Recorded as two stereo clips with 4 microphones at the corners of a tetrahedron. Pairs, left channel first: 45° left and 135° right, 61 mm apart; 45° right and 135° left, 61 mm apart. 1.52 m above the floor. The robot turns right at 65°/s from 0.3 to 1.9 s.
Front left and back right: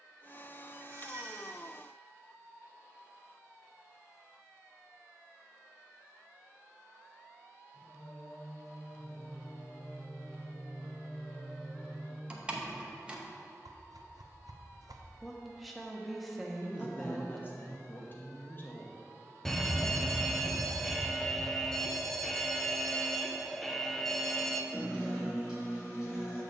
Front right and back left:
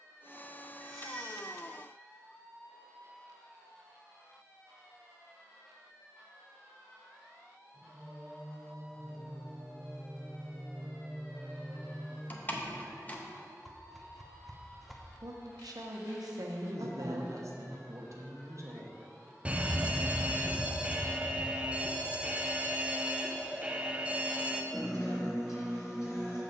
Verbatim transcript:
What shall we say He is no about less than fourteen years old.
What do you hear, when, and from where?
0.8 s a squeak: 135° right, 1.9 m; by 1.6 s 85° right, 1.9 m
7.7 s singing: 50° left, 2 m
12.3 s a door slam: 80° right, 0.8 m
13.7 s a whoosh: 135° right, 0.6 m
15.2 s a woman speaking: 135° left, 1.0 m
16.6 s a woman speaking: 95° left, 1.0 m
19.4 s a fire alarm: 125° left, 0.6 m
24.7 s a guitar: 65° right, 2.5 m